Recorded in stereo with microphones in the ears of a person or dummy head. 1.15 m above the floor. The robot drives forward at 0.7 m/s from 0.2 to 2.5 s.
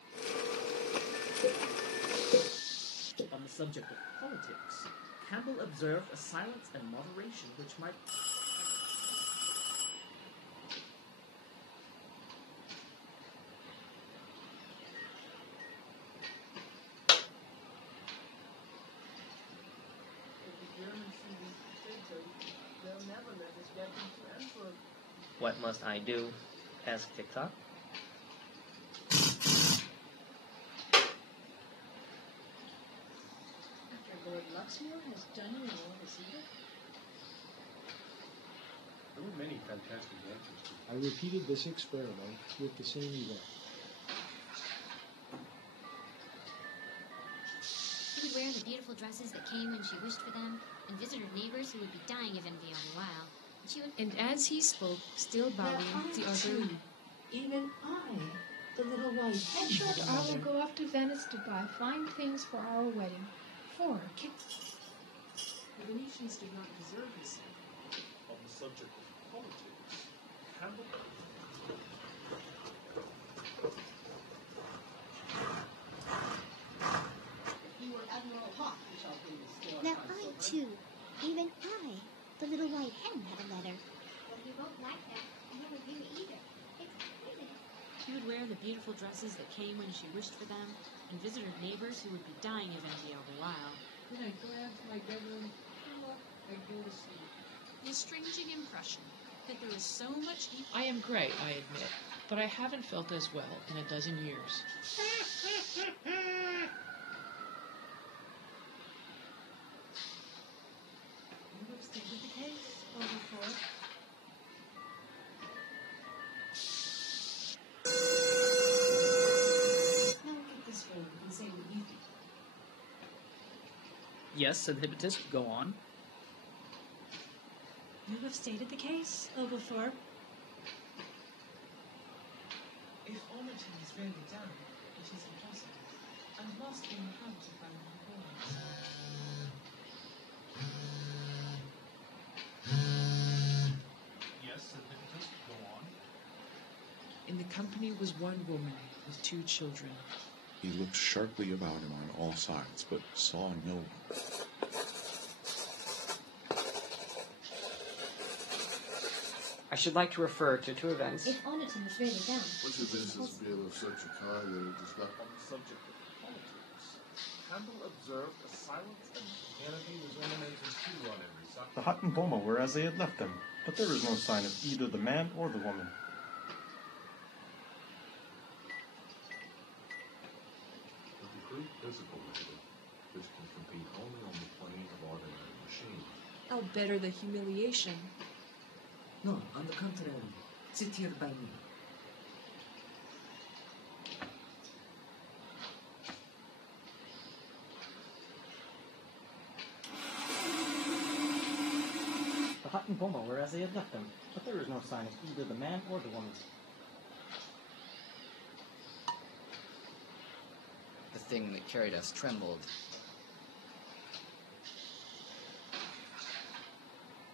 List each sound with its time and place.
1.4 s a pop: 65° left (ahead or behind), 2 m; by 3.2 s 80° left, 2 m
3.3 s a man speaking: 55° left (ahead or behind), 0.7 m
8.1 s a phone ringing: 65° left (ahead or behind), 4 m
14.9 s a microwave: 30° left (ahead or behind), 2 m
17.1 s a clap: 25° left (ahead or behind), 0.5 m
20.4 s a woman speaking: 10° right (ahead or behind), 2 m
25.4 s a man speaking: 10° left (ahead or behind), 1.0 m
29.1 s a drill: 15° left (ahead or behind), 2 m
30.9 s a clap: centre (ahead or behind), 3.5 m
33.9 s a woman speaking: 30° left (ahead or behind), 2.5 m
39.1 s a man speaking: 10° right (ahead or behind), 2.5 m
40.9 s a man speaking: 30° right (ahead or behind), 0.8 m
45.3 s a squeak: 5° right (ahead or behind), 0.9 m
48.2 s a woman speaking: 65° left (ahead or behind), 0.6 m
54.0 s a woman speaking: 65° left (ahead or behind), 0.7 m
55.6 s a woman speaking: 60° left (ahead or behind), 4 m
59.6 s a woman speaking: 45° right (ahead or behind), 1.5 m
64.4 s a clink: 65° right (ahead or behind), 3 m
65.8 s a woman speaking: 55° left (ahead or behind), 1.5 m
68.3 s a man speaking: 35° right (ahead or behind), 3 m
70.9 s breathing: 65° right (ahead or behind), 1.6 m
77.6 s a man speaking: 50° right (ahead or behind), 2.5 m
79.8 s a woman speaking: 35° right (ahead or behind), 0.5 m
84.3 s a woman speaking: 40° left (ahead or behind), 2.5 m
88.1 s a woman speaking: 60° right (ahead or behind), 0.8 m
94.1 s a woman speaking: 50° left (ahead or behind), 1.6 m
97.8 s a woman speaking: 70° left (ahead or behind), 0.7 m
100.7 s a woman speaking: 40° right (ahead or behind), 0.9 m
105.0 s laughter: 40° right (ahead or behind), 0.9 m
111.5 s a woman speaking: 15° right (ahead or behind), 1.9 m
117.8 s an alarm: 10° right (ahead or behind), 0.6 m
120.2 s a woman speaking: 55° left (ahead or behind), 3 m
124.3 s a man speaking: 40° left (ahead or behind), 0.5 m
128.1 s a woman speaking: 45° right (ahead or behind), 0.9 m
133.1 s a woman speaking: 5° right (ahead or behind), 4 m
138.4 s a phone buzzing: 50° left (ahead or behind), 1.5 m
144.3 s a man speaking: centre (ahead or behind), 4.5 m
147.3 s a woman speaking: 40° left (ahead or behind), 0.6 m
150.6 s a man speaking: 40° right (ahead or behind), 0.5 m
154.1 s writing: 15° left (ahead or behind), 0.6 m
159.7 s a man speaking: 10° left (ahead or behind), 0.8 m
161.2 s a woman speaking: 40° right (ahead or behind), 1.4 m
162.6 s a man speaking: 85° left, 2 m
165.2 s a man speaking: 25° left (ahead or behind), 1.7 m
169.5 s a man speaking: 20° right (ahead or behind), 3.5 m
171.8 s a man speaking: 10° left (ahead or behind), 1.0 m
178.7 s a microwave: centre (ahead or behind), 0.9 m
181.2 s a man speaking: 20° right (ahead or behind), 3.5 m
186.5 s a woman speaking: 45° right (ahead or behind), 0.8 m
189.2 s a man speaking: 70° left (ahead or behind), 1.7 m
194.2 s a drawer: centre (ahead or behind), 0.7 m
199.8 s sawing: 5° right (ahead or behind), 1.1 m
202.6 s a man speaking: 5° left (ahead or behind), 1.1 m
209.1 s dishes clattering: 80° right, 1.1 m
211.1 s a man speaking: 80° left, 0.7 m
212.9 s a cowbell: 65° left (ahead or behind), 2 m